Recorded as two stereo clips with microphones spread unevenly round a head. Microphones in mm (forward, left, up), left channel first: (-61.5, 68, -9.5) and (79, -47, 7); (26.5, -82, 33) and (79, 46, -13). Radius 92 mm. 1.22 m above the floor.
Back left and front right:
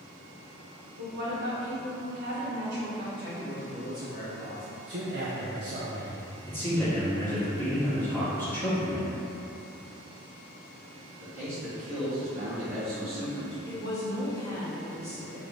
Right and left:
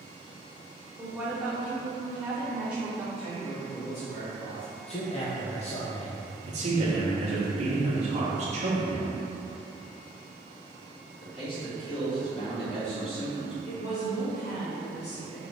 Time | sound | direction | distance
1.0 | a woman speaking | 10° right | 1.0 m
3.2 | a man speaking | 110° right | 1.8 m
4.9 | a man speaking | 65° right | 0.5 m
6.5 | a man speaking | 65° left | 1.0 m
11.2 | a man speaking | 60° right | 1.9 m
13.7 | a woman speaking | 120° right | 0.7 m